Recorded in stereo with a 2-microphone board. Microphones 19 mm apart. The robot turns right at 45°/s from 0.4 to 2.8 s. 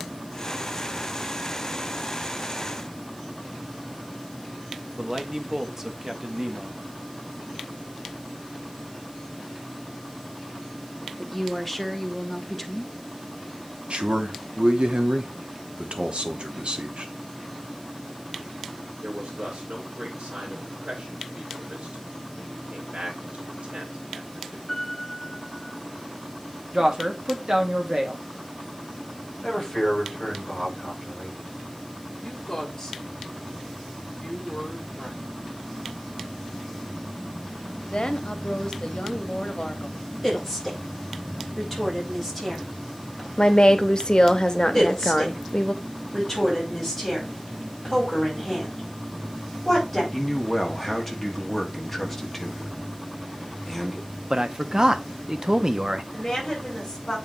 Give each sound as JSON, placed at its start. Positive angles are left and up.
{"t": 5.0, "sound": "a man speaking", "side_deg": -20, "distance_m": 0.8}
{"t": 11.2, "sound": "a woman speaking", "side_deg": 10, "distance_m": 0.8}
{"t": 13.9, "sound": "a man speaking", "side_deg": -65, "distance_m": 1.0}
{"t": 19.0, "sound": "a man speaking", "side_deg": -70, "distance_m": 2.5}
{"t": 24.7, "sound": "a piano", "side_deg": 5, "distance_m": 5.0}
{"t": 26.7, "sound": "a woman speaking", "side_deg": -35, "distance_m": 1.3}
{"t": 29.4, "sound": "a man speaking", "side_deg": 20, "distance_m": 3.5}
{"t": 32.2, "sound": "a woman speaking", "side_deg": 20, "distance_m": 2.5}
{"t": 37.9, "sound": "a woman speaking", "side_deg": 50, "distance_m": 1.0}
{"t": 40.2, "sound": "a woman speaking", "side_deg": -5, "distance_m": 3.5}
{"t": 43.4, "sound": "a woman speaking", "side_deg": 50, "distance_m": 0.8}
{"t": 44.7, "sound": "a woman speaking", "side_deg": 15, "distance_m": 4.5}
{"t": 50.1, "sound": "a man speaking", "side_deg": 5, "distance_m": 1.5}
{"t": 54.3, "sound": "a man speaking", "side_deg": -35, "distance_m": 0.6}
{"t": 56.1, "sound": "a woman speaking", "side_deg": 15, "distance_m": 5.5}